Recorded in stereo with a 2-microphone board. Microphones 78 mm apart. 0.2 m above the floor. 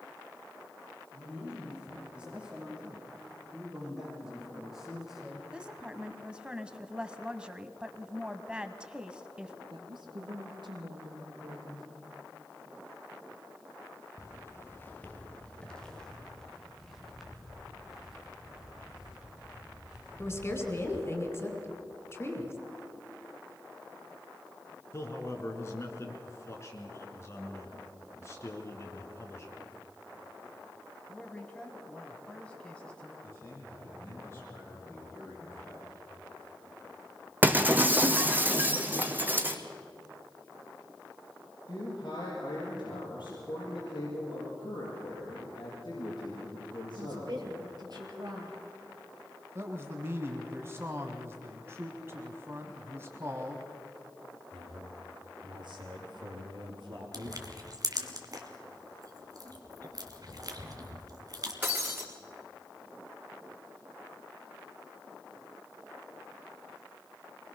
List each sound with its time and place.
1.1 s a man speaking: 15° right (ahead or behind), 9.5 m; by 5.4 s 5° right (ahead or behind), 11 m
5.5 s a woman speaking: 10° right (ahead or behind), 1.1 m
9.7 s a woman speaking: 70° right (ahead or behind), 3.5 m
14.2 s footsteps: 40° left (ahead or behind), 2.5 m; by 21.0 s 10° right (ahead or behind), 9 m
20.2 s a woman speaking: 30° left (ahead or behind), 2.5 m
24.9 s a man speaking: 35° left (ahead or behind), 3 m
31.1 s a man speaking: 15° left (ahead or behind), 1.9 m
33.2 s a man speaking: 35° left (ahead or behind), 8 m
37.4 s breaking glass: 25° right (ahead or behind), 1.3 m
41.7 s a man speaking: 60° left (ahead or behind), 5.5 m
47.0 s a woman speaking: 55° right (ahead or behind), 4.5 m
49.5 s a man speaking: 30° right (ahead or behind), 1.3 m
54.5 s a man speaking: 70° right (ahead or behind), 4.5 m
57.1 s crushing: 50° right (ahead or behind), 2.0 m
61.6 s breaking glass: 25° right (ahead or behind), 2.5 m